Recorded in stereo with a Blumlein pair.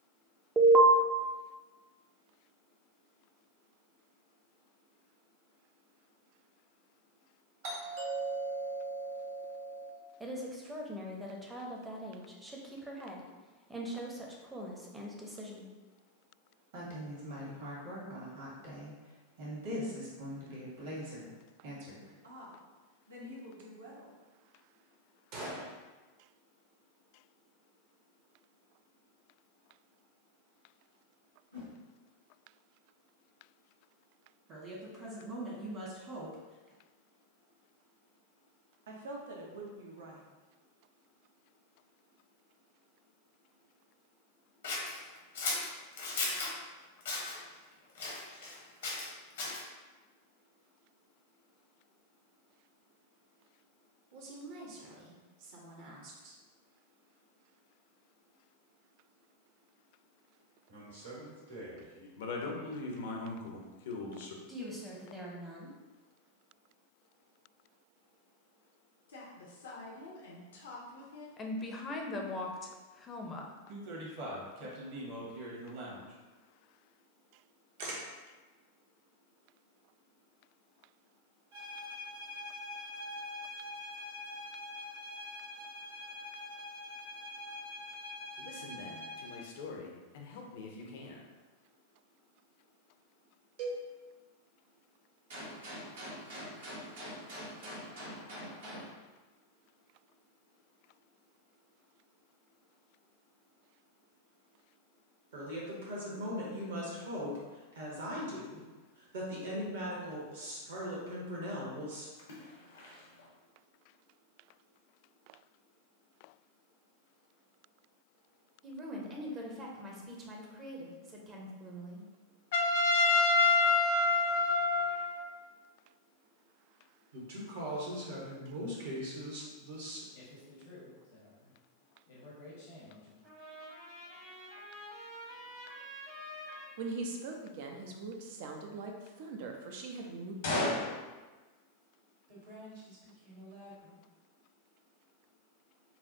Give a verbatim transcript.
It is extraordinary that a child of that age should keep her head and show such coolness and decision. Hunting is mighty hard work on a hot day, and this is going to be a blazer, answered. Ah, then he will do well. Early at the present moment, you must hope. I felt that it wouldn't be right. Was he miserly? Someone asked. On the seventh day, he... But I don't believe my uncle killed Sir... Do you assert that there are none? Sat beside him and talked with him. And behind them walked Helma. two thirty-five, Captain Nemo appeared in the lounge. Listen then to my story and help me if you can. Early at the present moment, you must hope, as I do, that the enigmatical Scarlet Pimpernel will speak. He ruined any good effect my speech might have created, said Kenneth gloomily. The two causes have in most cases this. If it's the truth, then it were great shame. When he spoke again, his words sounded like thunder, for she had removed the branches became a ladder.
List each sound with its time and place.
0.6 s an alarm: 20° right, 0.6 m
7.6 s a doorbell: 55° right, 1.5 m
10.2 s a woman speaking: 10° right, 0.8 m
16.7 s a woman speaking: 55° right, 1.6 m
22.2 s a woman speaking: 65° right, 1.2 m
25.3 s a gunshot: 45° right, 0.9 m
31.5 s a whoosh: 70° right, 1.3 m
34.5 s a woman speaking: 35° right, 1.2 m
38.9 s a woman speaking: 60° right, 0.8 m
44.6 s scissors: 65° left, 1.1 m
54.1 s a woman speaking: 45° right, 0.9 m
60.7 s a man speaking: 65° right, 1.7 m
62.2 s a man speaking: 60° left, 0.8 m
64.5 s a woman speaking: 5° right, 0.9 m
69.1 s a woman speaking: 65° left, 0.8 m
71.4 s a woman speaking: 20° left, 0.7 m
73.7 s a man speaking: 50° right, 1.4 m
77.8 s a camera shutter: 55° right, 0.9 m
81.5 s a violin: 65° right, 1.5 m
88.4 s a man speaking: 55° left, 0.7 m
93.6 s a cowbell: 50° right, 1.2 m
95.3 s a gunshot: 55° right, 1.0 m
105.3 s a woman speaking: 60° right, 1.3 m
112.2 s a splash: 65° left, 0.9 m
118.6 s a woman speaking: 30° right, 0.8 m
122.5 s a trumpet: 55° left, 0.7 m
127.1 s a man speaking: 60° right, 1.2 m
130.1 s a man speaking: 60° left, 1.0 m
133.2 s a trumpet: 40° right, 1.1 m
136.8 s a woman speaking: 50° right, 0.5 m
140.4 s a gunshot: 60° left, 1.1 m
142.3 s a woman speaking: 60° right, 1.6 m